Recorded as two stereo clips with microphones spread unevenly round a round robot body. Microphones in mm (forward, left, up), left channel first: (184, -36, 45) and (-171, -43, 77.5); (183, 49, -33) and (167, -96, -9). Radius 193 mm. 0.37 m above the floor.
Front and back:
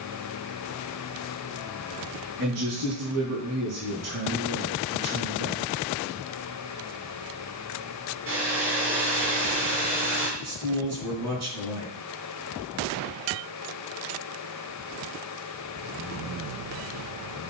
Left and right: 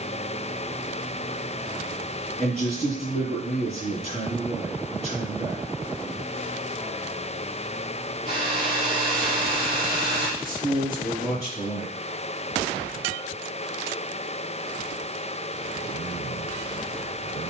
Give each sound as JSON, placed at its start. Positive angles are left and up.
{"t": 2.4, "sound": "a man speaking", "azimuth_deg": 140, "distance_m": 4.0}
{"t": 8.3, "sound": "a hair dryer", "azimuth_deg": 125, "distance_m": 5.5}
{"t": 10.4, "sound": "a man speaking", "azimuth_deg": 145, "distance_m": 4.0}